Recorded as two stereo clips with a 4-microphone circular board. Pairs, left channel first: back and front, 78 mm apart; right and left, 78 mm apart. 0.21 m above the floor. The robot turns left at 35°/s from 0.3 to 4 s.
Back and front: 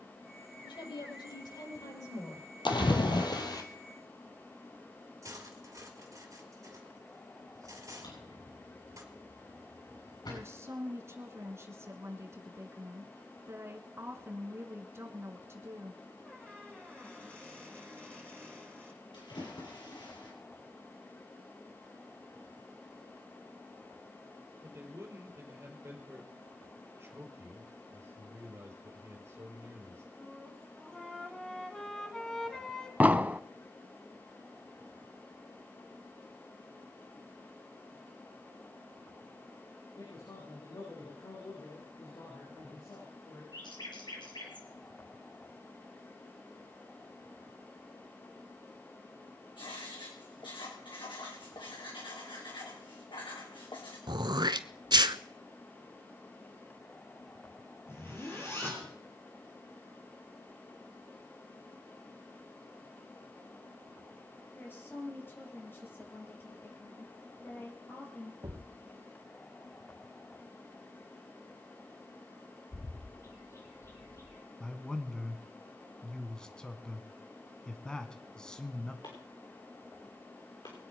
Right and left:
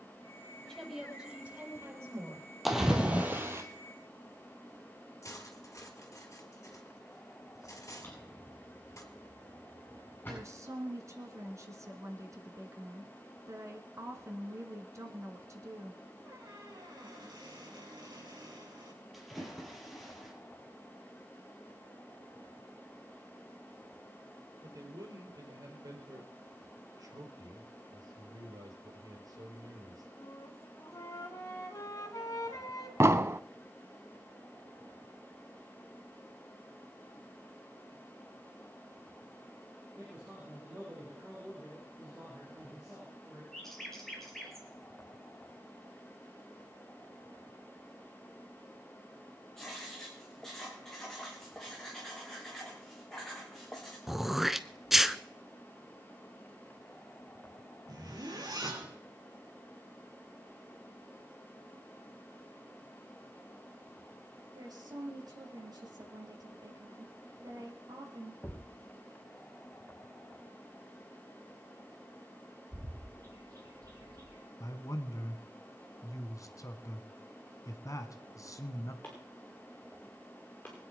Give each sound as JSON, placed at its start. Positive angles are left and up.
{"t": 0.6, "sound": "a woman speaking", "azimuth_deg": -165, "distance_m": 6.0}
{"t": 2.6, "sound": "a splash", "azimuth_deg": 180, "distance_m": 2.0}
{"t": 5.2, "sound": "cutlery clinking", "azimuth_deg": -40, "distance_m": 2.5}
{"t": 8.0, "sound": "a drawer", "azimuth_deg": -155, "distance_m": 8.0}
{"t": 10.3, "sound": "a woman speaking", "azimuth_deg": 50, "distance_m": 2.0}
{"t": 16.2, "sound": "a squeak", "azimuth_deg": 110, "distance_m": 6.5}
{"t": 19.1, "sound": "a splash", "azimuth_deg": 180, "distance_m": 4.5}
{"t": 24.6, "sound": "a man speaking", "azimuth_deg": 55, "distance_m": 4.0}
{"t": 30.1, "sound": "a flute", "azimuth_deg": -100, "distance_m": 1.7}
{"t": 33.0, "sound": "an explosion", "azimuth_deg": 60, "distance_m": 0.6}
{"t": 40.0, "sound": "a man speaking", "azimuth_deg": 165, "distance_m": 7.0}
{"t": 43.5, "sound": "a bird", "azimuth_deg": -175, "distance_m": 4.0}
{"t": 49.6, "sound": "writing", "azimuth_deg": -175, "distance_m": 4.0}
{"t": 54.1, "sound": "throat clearing", "azimuth_deg": 5, "distance_m": 0.6}
{"t": 57.9, "sound": "a zipper", "azimuth_deg": 125, "distance_m": 4.0}
{"t": 64.5, "sound": "a woman speaking", "azimuth_deg": 120, "distance_m": 4.0}
{"t": 68.4, "sound": "a thud", "azimuth_deg": -30, "distance_m": 1.8}
{"t": 72.7, "sound": "a bird", "azimuth_deg": 130, "distance_m": 3.5}
{"t": 74.6, "sound": "a man speaking", "azimuth_deg": -105, "distance_m": 1.5}
{"t": 79.0, "sound": "chopping", "azimuth_deg": -155, "distance_m": 6.0}